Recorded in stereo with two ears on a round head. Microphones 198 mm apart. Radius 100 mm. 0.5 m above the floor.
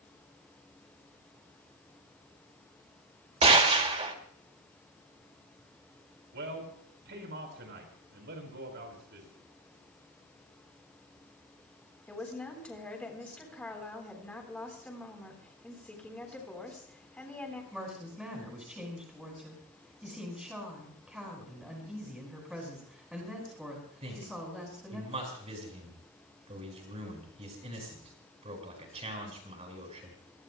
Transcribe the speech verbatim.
Well, pay him off tonight and let him go about his business. It was known to her that Mister Carlyle had not lost a moment in seeking a divorce, and the announcement... Marston's manner was changed towards her. He seemed shy, cowed, and uneasy in her presence, and thenceforth she saw less than ever. You must visit him, for he is ruined. He is innocent, broke like a challenge from Alyosha.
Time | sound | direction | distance
3.4 | a gunshot | 30° right (ahead or behind) | 1.8 m
6.3 | a man speaking | 50° right (ahead or behind) | 5 m
12.1 | a woman speaking | 5° left (ahead or behind) | 3.5 m
17.7 | a woman speaking | 5° right (ahead or behind) | 4.5 m
24.0 | a man speaking | 30° right (ahead or behind) | 4.5 m